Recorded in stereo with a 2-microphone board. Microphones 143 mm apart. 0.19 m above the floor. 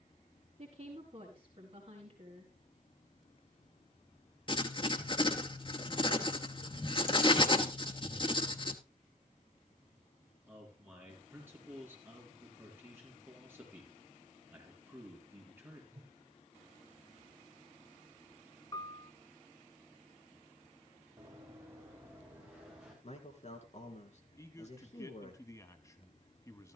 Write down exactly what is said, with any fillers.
There came a voice from behind her. Of my principles of the Cartesian philosophy, I have proved the eternity. Michael felt almost Eager as if to he get were. into the action, he resigned.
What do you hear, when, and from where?
0.6 s a woman speaking: 40° right (ahead or behind), 2.5 m
4.5 s writing: 35° left (ahead or behind), 0.8 m
10.5 s a man speaking: 15° right (ahead or behind), 4 m
15.9 s a whoosh: 40° right (ahead or behind), 3 m
18.7 s a piano: 35° left (ahead or behind), 0.7 m
21.2 s running footsteps: 20° right (ahead or behind), 4.5 m; by 22.9 s 5° right (ahead or behind), 5.5 m
23.0 s a man speaking: 55° left (ahead or behind), 2 m
24.4 s a man speaking: 20° left (ahead or behind), 1.1 m